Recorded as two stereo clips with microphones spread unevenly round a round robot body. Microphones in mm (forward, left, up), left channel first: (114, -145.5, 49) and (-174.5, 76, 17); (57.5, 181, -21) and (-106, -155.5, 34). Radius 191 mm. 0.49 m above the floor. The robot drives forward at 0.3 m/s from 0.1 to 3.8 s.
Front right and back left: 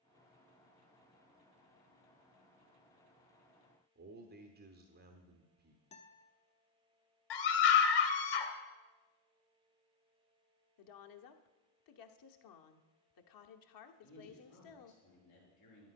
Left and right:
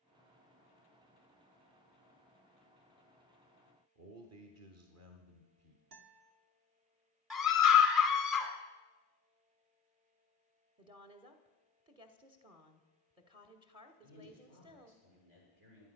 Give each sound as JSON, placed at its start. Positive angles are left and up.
{"t": 4.0, "sound": "a man speaking", "azimuth_deg": -165, "distance_m": 1.1}
{"t": 5.9, "sound": "a guitar", "azimuth_deg": -110, "distance_m": 1.1}
{"t": 7.3, "sound": "a scream", "azimuth_deg": -25, "distance_m": 1.9}
{"t": 10.8, "sound": "a woman speaking", "azimuth_deg": -35, "distance_m": 1.1}
{"t": 14.0, "sound": "a man speaking", "azimuth_deg": -80, "distance_m": 7.0}